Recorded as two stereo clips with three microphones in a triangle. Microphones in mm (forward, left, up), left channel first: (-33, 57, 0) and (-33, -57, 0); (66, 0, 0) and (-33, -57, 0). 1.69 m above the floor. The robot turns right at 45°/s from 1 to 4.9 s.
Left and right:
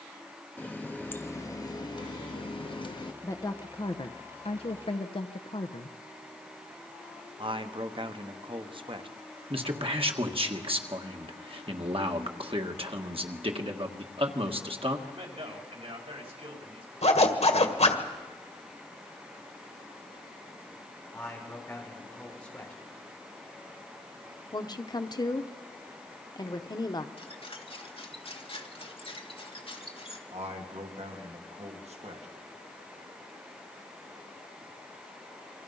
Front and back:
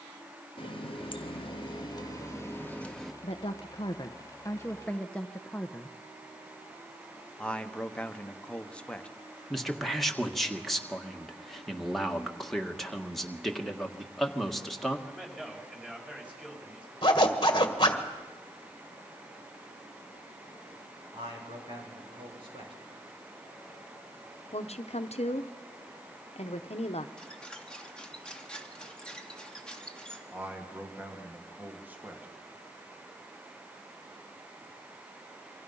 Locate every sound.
0.6 s a running tap: 20° left, 1.3 m; by 3.1 s 120° left, 1.3 m
3.2 s a woman speaking: 30° left, 0.9 m; by 6.0 s 105° left, 0.9 m
7.4 s a man speaking: 50° right, 1.2 m
9.5 s a man speaking: 60° right, 1.7 m
15.1 s a man speaking: 70° right, 5 m
17.0 s a zipper: 75° left, 1.9 m
21.1 s a man speaking: 170° left, 6 m
24.5 s a woman speaking: 40° left, 1.0 m
27.2 s a squeak: 110° left, 1.8 m
30.3 s a man speaking: 75° right, 2.0 m